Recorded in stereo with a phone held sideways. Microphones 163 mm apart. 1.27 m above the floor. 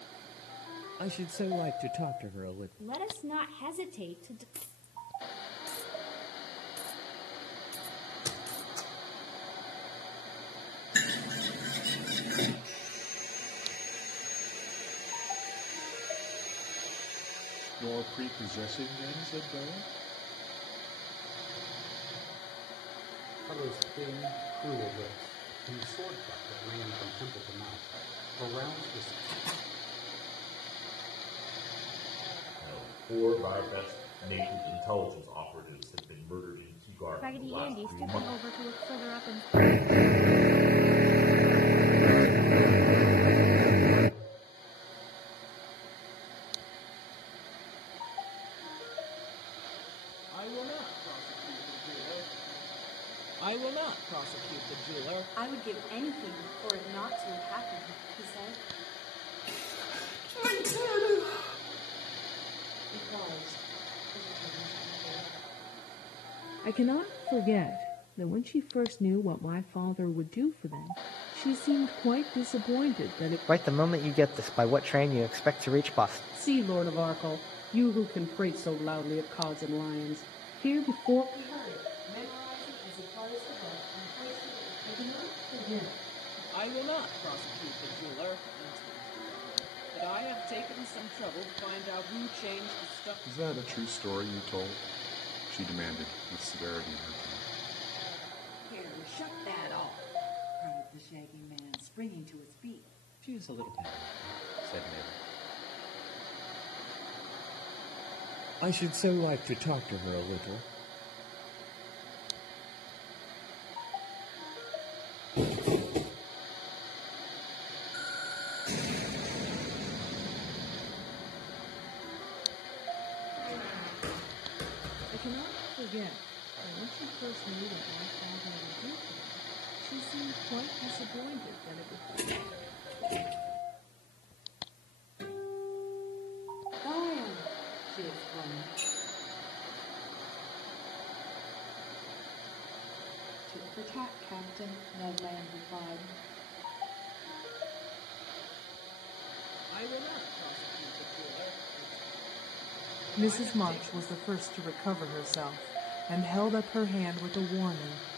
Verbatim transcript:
I should so like to talk to her a little. Let us not hesitate to... More prepossessing then, said Bella. Carlo's thin, cruel lips, and the sword cut that ran from temple to mouth, aroused the Four of our best native intelligence operatives have been murdered in Tegar. Raggedy Andy stooping over to look further up and... I will not prosecute the jeweler. I will not prosecute the jeweler. I would give anything for it not to have happened, he said. I did. I cannot forget that when she first knew what my father would do for them, she seemed quite disappointed that it... Right the moment you get this, by what train you expect to reach Boston? See, Lord of Arkle, you who can prate so loudly of cods and lions, here before... We heard it. Memorize it as it follows the book and place it. I cannot forget. I will not prosecute the jeweler, but I have taken some trouble to find out who changed the stuff. Is that a true story you told? She demanded, with severity in her tone. Here, shut that off, cried the shaggy man, springing to his feet. She is a little pale, said Mabel. I should so like to talk to her a little. Captain, Ned Land replied. I will not prosecute the jeweler. Missus March was the first to recover herself and held up her hand with a warning.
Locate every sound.
1.0 s a man speaking: 55° right (ahead or behind), 0.5 m
2.8 s a woman speaking: 40° right (ahead or behind), 1.5 m
4.5 s a dropped coin: 40° right (ahead or behind), 1.3 m
8.2 s a squeak: 20° right (ahead or behind), 1.8 m
10.9 s a bird: 70° right (ahead or behind), 3 m
12.7 s sawing: 65° left (ahead or behind), 6 m
17.8 s a man speaking: 5° left (ahead or behind), 2.5 m
23.5 s a man speaking: 25° right (ahead or behind), 4.5 m
29.2 s a microwave: 15° left (ahead or behind), 7 m
32.6 s a man speaking: 20° right (ahead or behind), 5.5 m
37.2 s a woman speaking: 10° right (ahead or behind), 1.4 m
39.5 s a drill: 60° right (ahead or behind), 0.5 m
44.2 s a cowbell: 65° right (ahead or behind), 6 m
50.3 s a woman speaking: 30° left (ahead or behind), 1.9 m
53.4 s a woman speaking: 35° right (ahead or behind), 0.7 m
55.4 s a woman speaking: 5° left (ahead or behind), 3.5 m
59.5 s a sneeze: 15° left (ahead or behind), 2.5 m
62.9 s a woman speaking: 65° right (ahead or behind), 6 m
66.6 s a woman speaking: 60° left (ahead or behind), 0.5 m
73.5 s a man speaking: 5° right (ahead or behind), 0.6 m
76.3 s a woman speaking: 10° left (ahead or behind), 1.1 m
81.3 s a woman speaking: 20° right (ahead or behind), 9 m
84.8 s a woman speaking: 85° right, 7 m
86.5 s a woman speaking: 40° left (ahead or behind), 2.0 m
93.2 s a man speaking: 5° right (ahead or behind), 1.9 m
98.7 s a woman speaking: 85° left, 2.5 m
103.2 s a man speaking: 60° left (ahead or behind), 2.0 m
108.6 s a man speaking: 55° right (ahead or behind), 0.8 m
115.4 s crumpling: 50° right (ahead or behind), 2 m
117.9 s an explosion: 65° right (ahead or behind), 1.3 m
123.4 s a squeak: 15° right (ahead or behind), 7.5 m
125.1 s a woman speaking: 65° right (ahead or behind), 1.6 m
132.1 s a rattle: 55° right (ahead or behind), 2 m
135.2 s a guitar: 75° right (ahead or behind), 7.5 m
136.8 s a woman speaking: 10° left (ahead or behind), 3 m
138.8 s a bell: 30° right (ahead or behind), 2.5 m
143.5 s a woman speaking: 10° right (ahead or behind), 3 m
149.7 s a woman speaking: 65° left (ahead or behind), 2 m
153.2 s a woman speaking: 10° right (ahead or behind), 1.8 m